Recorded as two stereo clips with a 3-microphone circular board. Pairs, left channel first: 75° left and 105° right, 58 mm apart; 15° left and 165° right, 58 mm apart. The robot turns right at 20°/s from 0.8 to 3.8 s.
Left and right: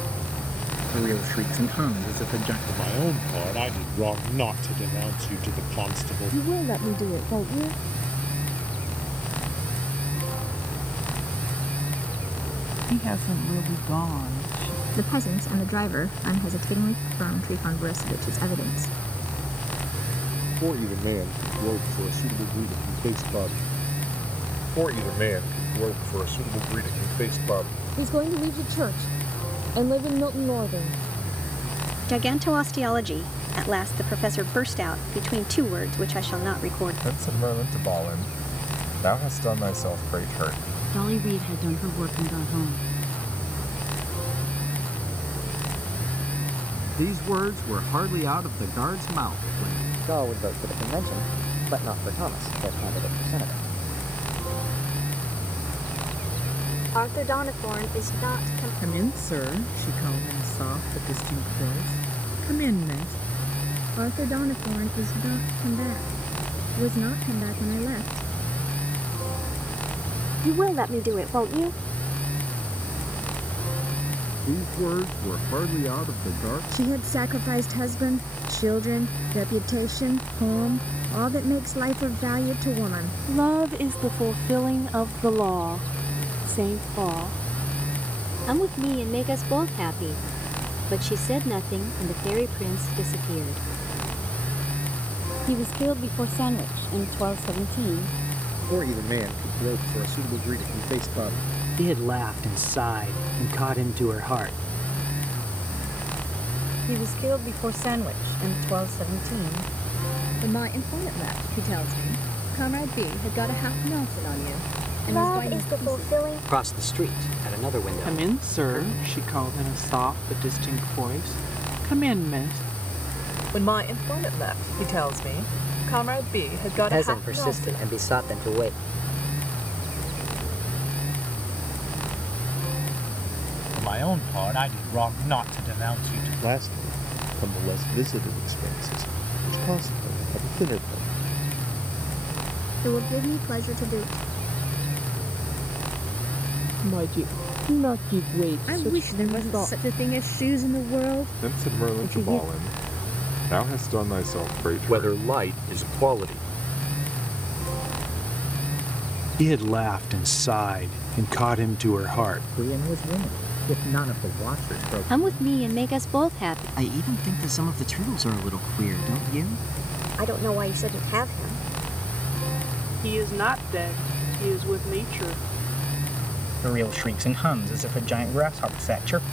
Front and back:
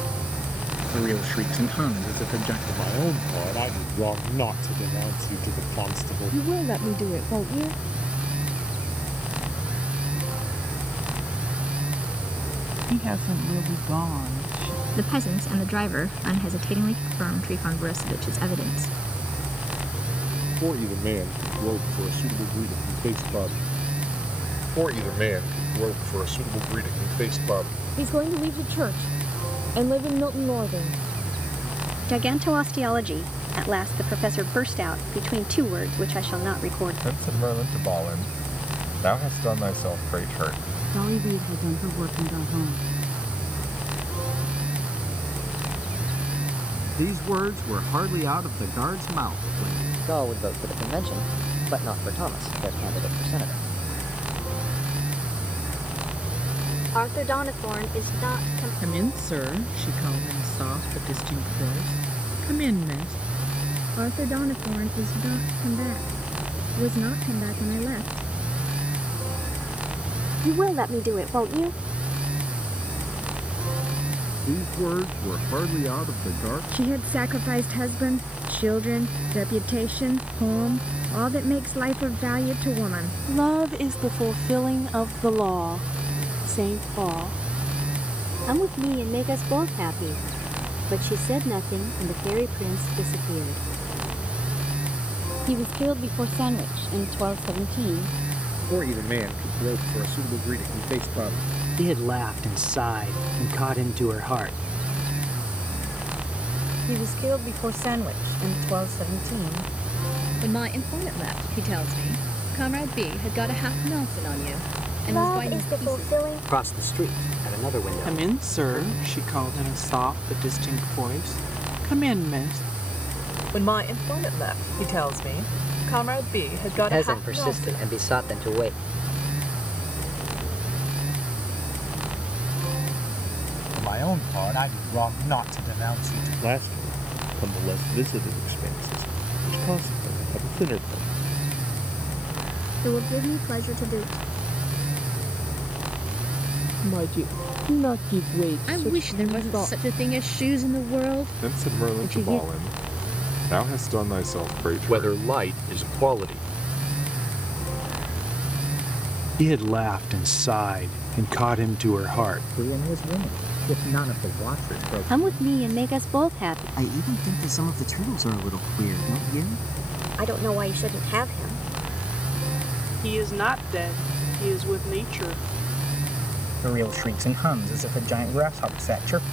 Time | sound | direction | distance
0.9 | a man speaking | 75° right | ?
2.7 | a man speaking | 40° right | ?
6.3 | a woman speaking | 85° left | ?
12.9 | a woman speaking | 130° left | ?
15.0 | a woman speaking | 95° left | ?
20.6 | a man speaking | 115° right | ?
24.8 | a man speaking | 120° left | ?
28.0 | a woman speaking | 110° right | ?
32.1 | a woman speaking | 160° left | ?
37.0 | a man speaking | 80° left | ?
40.9 | a woman speaking | 175° left | ?
47.0 | a man speaking | 135° right | ?
50.1 | a man speaking | 80° right | ?
56.9 | a woman speaking | 70° left | ?
58.8 | a woman speaking | 120° left | ?
64.0 | a woman speaking | 130° right | ?
70.4 | a woman speaking | 135° right | ?
74.5 | a man speaking | 75° left | ?
76.7 | a woman speaking | 100° right | ?
83.3 | a woman speaking | 100° right | ?
88.5 | a woman speaking | 170° left | ?
95.5 | a woman speaking | 130° left | ?
98.7 | a man speaking | 115° right | ?
101.8 | a man speaking | 115° right | ?
106.9 | a woman speaking | 135° right | ?
110.4 | a woman speaking | 105° left | ?
115.1 | a woman speaking | 40° left | ?
116.5 | a man speaking | 5° right | ?
118.0 | a woman speaking | 105° right | ?
123.5 | a woman speaking | 45° left | ?
126.8 | a man speaking | 100° right | ?
133.8 | a man speaking | 15° left | ?
136.4 | a man speaking | 120° right | ?
142.8 | a woman speaking | 45° left | ?
146.8 | a woman speaking | 45° right | ?
148.7 | a woman speaking | 115° left | ?
151.4 | a man speaking | 110° left | ?
154.9 | a man speaking | 105° right | ?
159.4 | a man speaking | 150° left | ?
162.6 | a man speaking | 35° left | ?
165.1 | a woman speaking | 160° left | ?
166.8 | a man speaking | 10° right | ?
170.2 | a woman speaking | 115° right | ?
173.0 | a woman speaking | 90° right | ?
176.6 | a man speaking | straight behind | ?